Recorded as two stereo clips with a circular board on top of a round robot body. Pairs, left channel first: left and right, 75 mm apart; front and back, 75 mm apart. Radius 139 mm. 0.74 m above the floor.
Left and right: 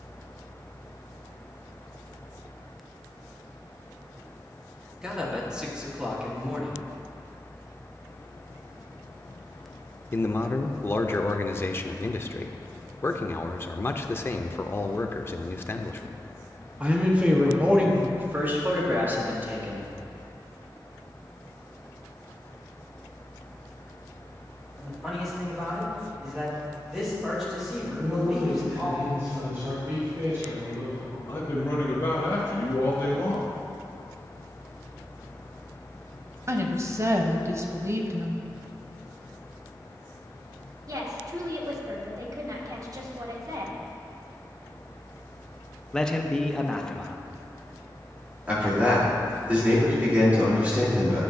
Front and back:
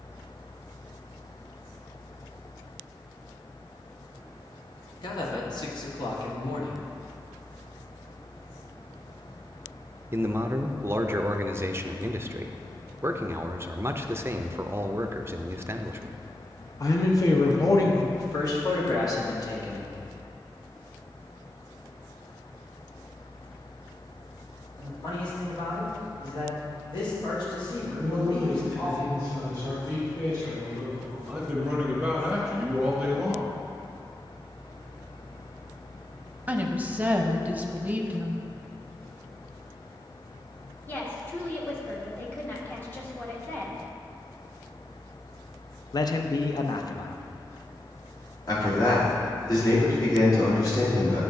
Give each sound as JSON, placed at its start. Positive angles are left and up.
{"t": 5.0, "sound": "a man speaking", "azimuth_deg": -10, "distance_m": 1.4}
{"t": 10.1, "sound": "a man speaking", "azimuth_deg": 135, "distance_m": 0.5}
{"t": 16.8, "sound": "a man speaking", "azimuth_deg": -20, "distance_m": 0.9}
{"t": 18.2, "sound": "a man speaking", "azimuth_deg": -30, "distance_m": 1.9}
{"t": 24.8, "sound": "a man speaking", "azimuth_deg": 0, "distance_m": 2.5}
{"t": 28.0, "sound": "a man speaking", "azimuth_deg": -40, "distance_m": 2.5}
{"t": 31.3, "sound": "a man speaking", "azimuth_deg": 100, "distance_m": 1.4}
{"t": 36.5, "sound": "a woman speaking", "azimuth_deg": -120, "distance_m": 0.9}
{"t": 40.9, "sound": "a woman speaking", "azimuth_deg": -60, "distance_m": 1.4}
{"t": 45.9, "sound": "a man speaking", "azimuth_deg": 10, "distance_m": 0.7}
{"t": 48.5, "sound": "a man speaking", "azimuth_deg": -20, "distance_m": 2.5}